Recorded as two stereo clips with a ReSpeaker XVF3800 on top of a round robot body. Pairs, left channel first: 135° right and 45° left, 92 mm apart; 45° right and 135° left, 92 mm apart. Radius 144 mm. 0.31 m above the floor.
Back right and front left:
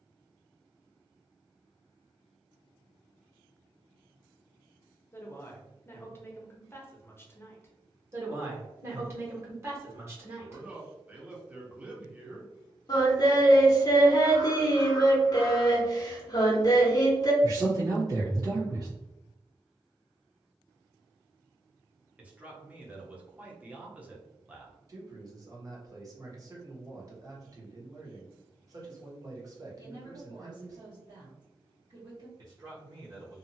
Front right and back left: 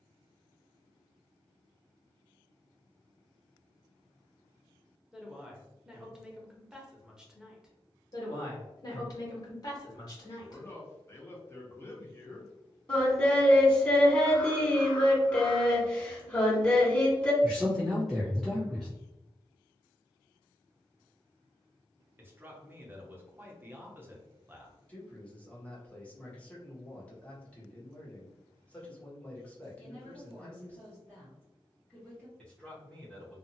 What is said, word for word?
So do I. And I hope to make him confess as much tonight. So do I. And I hope to make him confess as much tonight. Well, they left their glim here. There's something out there in the darkness. It struck me that it was quite the opposite, Lab. Two cruises on that place mark a certain want of aptitude in learning, such as one might expect in a person who has... That. Could Wickham... It struck me that it was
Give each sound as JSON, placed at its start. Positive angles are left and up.
{"t": 5.1, "sound": "a woman speaking", "azimuth_deg": -150, "distance_m": 1.0}
{"t": 8.1, "sound": "a woman speaking", "azimuth_deg": -10, "distance_m": 1.4}
{"t": 10.3, "sound": "a man speaking", "azimuth_deg": -15, "distance_m": 1.0}
{"t": 12.9, "sound": "singing", "azimuth_deg": -115, "distance_m": 1.4}
{"t": 17.4, "sound": "a man speaking", "azimuth_deg": 45, "distance_m": 1.4}
{"t": 22.2, "sound": "a man speaking", "azimuth_deg": 100, "distance_m": 0.9}
{"t": 24.9, "sound": "a man speaking", "azimuth_deg": 25, "distance_m": 1.4}
{"t": 29.8, "sound": "a woman speaking", "azimuth_deg": 30, "distance_m": 1.6}
{"t": 32.4, "sound": "a man speaking", "azimuth_deg": 30, "distance_m": 1.3}